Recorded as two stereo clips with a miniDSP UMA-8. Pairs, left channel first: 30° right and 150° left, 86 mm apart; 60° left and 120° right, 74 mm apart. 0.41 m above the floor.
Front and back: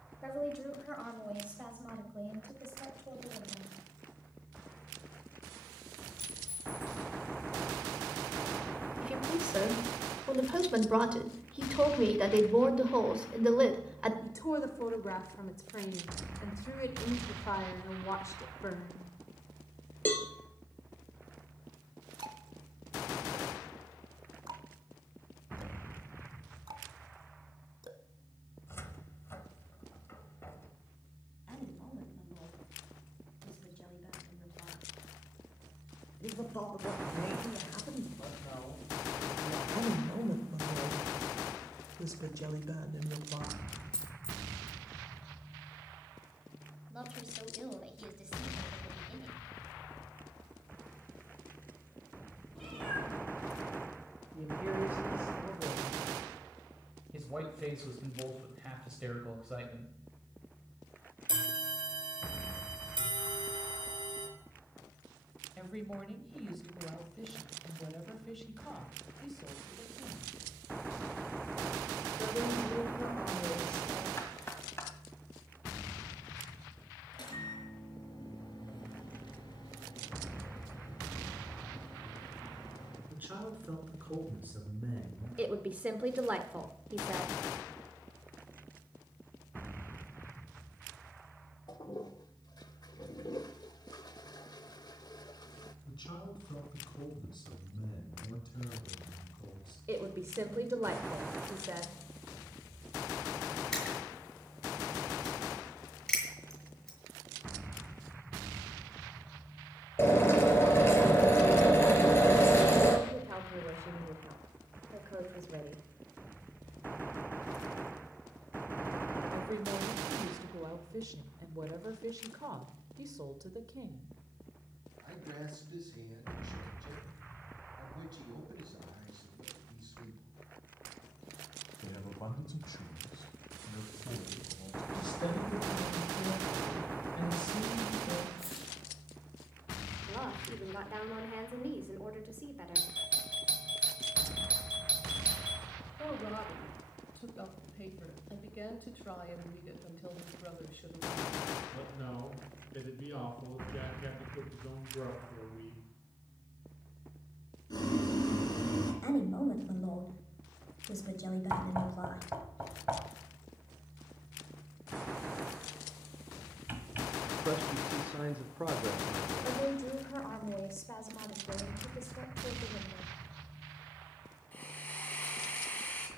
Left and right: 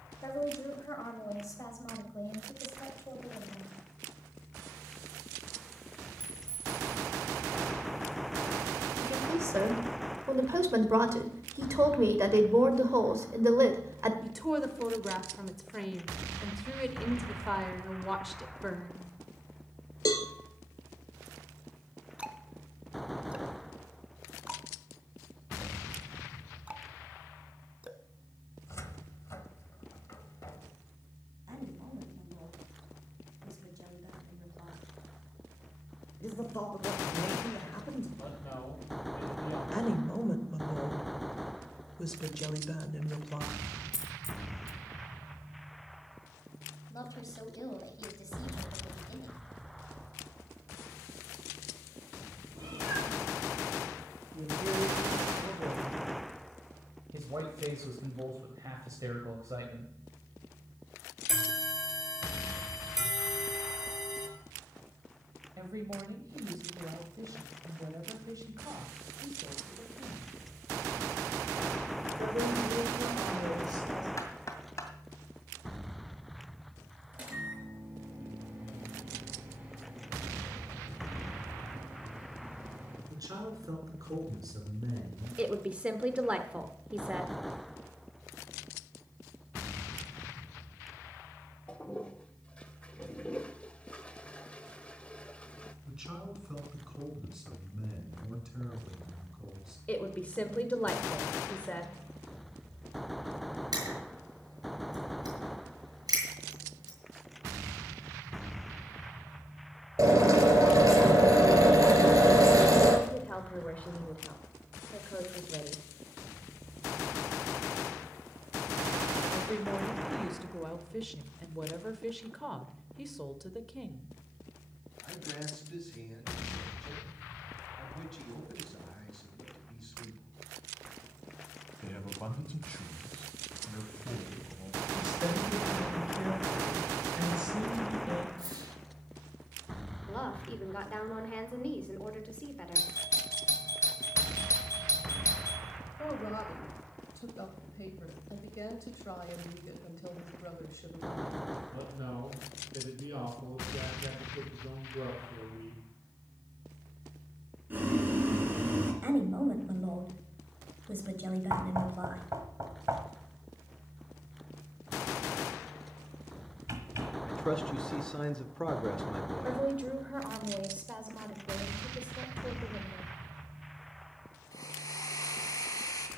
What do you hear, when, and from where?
0.2 s a woman speaking: 55° left, 2 m; by 3.7 s 115° left, 2.5 m
6.2 s a clink: 130° left, 2.5 m
9.0 s a woman speaking: 140° right, 1.5 m
14.2 s a woman speaking: 30° right, 1.2 m
20.1 s a cowbell: 40° left, 1.4 m
22.2 s ticking: 170° left, 0.9 m
28.7 s a cupboard door: 25° left, 1.0 m
31.5 s a woman speaking: 105° right, 2.5 m
36.2 s a man speaking: 20° left, 1.3 m
38.2 s a man speaking: 5° left, 2.5 m
39.7 s a woman speaking: 140° left, 1.5 m
43.9 s a dropped coin: 50° left, 0.8 m
46.9 s a woman speaking: 70° left, 2 m
52.5 s a cat meowing: 115° right, 5.5 m
54.3 s a woman speaking: 145° right, 1.8 m
57.1 s a man speaking: 130° right, 2.0 m
61.3 s a bell: 155° left, 2.5 m
65.6 s a woman speaking: 115° right, 2.0 m
72.2 s a woman speaking: 110° right, 6.5 m
74.2 s knocking: 25° left, 2.5 m
77.1 s a microwave: 55° right, 5 m
83.1 s a man speaking: 145° right, 4.5 m
85.4 s a woman speaking: 165° right, 0.8 m
91.7 s a toilet flushing: 10° right, 0.6 m
95.8 s a man speaking: 45° right, 5 m
99.9 s a woman speaking: 115° left, 1.1 m
103.7 s crushing: 115° right, 6.5 m
110.0 s a drill: 90° right, 3 m
113.0 s a woman speaking: 120° left, 1.5 m
119.3 s a woman speaking: 150° left, 1.0 m
125.0 s a man speaking: 145° left, 3 m
131.8 s a man speaking: 10° right, 2 m
134.9 s a woman speaking: 45° right, 5 m
138.4 s a whoosh: 125° right, 2 m
140.1 s a woman speaking: 110° left, 1.4 m
142.8 s a doorbell: 80° left, 2.5 m
146.0 s a woman speaking: 35° left, 2.5 m
151.7 s a man speaking: 100° right, 5 m
157.7 s boiling: 60° right, 2.5 m
159.0 s a woman speaking: 65° right, 2 m
161.5 s knocking: 150° right, 1.5 m
167.3 s a man speaking: 115° left, 0.8 m
169.4 s a woman speaking: 60° right, 1.5 m
174.5 s a hiss: 40° left, 2 m